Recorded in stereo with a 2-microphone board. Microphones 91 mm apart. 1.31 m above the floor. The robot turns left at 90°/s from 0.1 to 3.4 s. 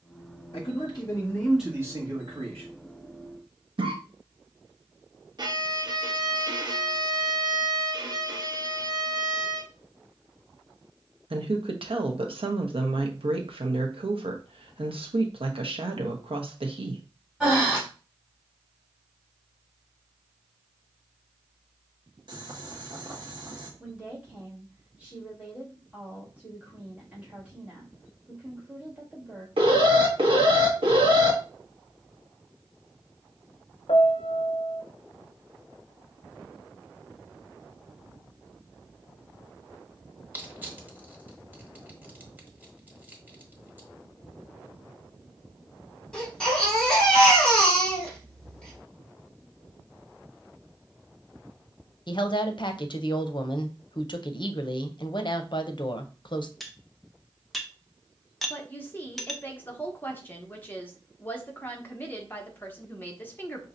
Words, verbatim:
I could not give any name to this singular creation. And who could tell but some of them might break from their covert and sweep like a shadow across the heath? When day came, she related all to the queen and Troutina, who concluded that the bird He held out a packet to the old woman, who took it eagerly and went out by the door, close. But you see, it begs the whole question, which is, was the crime committed by the person who made this fingerprint?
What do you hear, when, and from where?
0.5 s a man speaking: 90° left, 1.8 m; by 2.7 s 105° right, 1.8 m
3.8 s a cough: 65° right (ahead or behind), 0.9 m
5.4 s a violin: 50° right (ahead or behind), 0.9 m
11.3 s a woman speaking: 80° right, 0.9 m
17.4 s breathing: 10° right (ahead or behind), 2.5 m
22.3 s boiling: 55° right (ahead or behind), 1.2 m
23.8 s a woman speaking: 15° right (ahead or behind), 2 m
29.6 s an alarm: 70° right (ahead or behind), 1.4 m
33.9 s a piano: 80° left, 0.5 m
40.3 s crushing: 20° right (ahead or behind), 1.2 m
46.1 s a baby crying: 10° left (ahead or behind), 2.5 m
52.1 s a woman speaking: 55° left (ahead or behind), 0.6 m
56.6 s cutlery clinking: centre (ahead or behind), 0.7 m
58.5 s a woman speaking: 20° left (ahead or behind), 1.0 m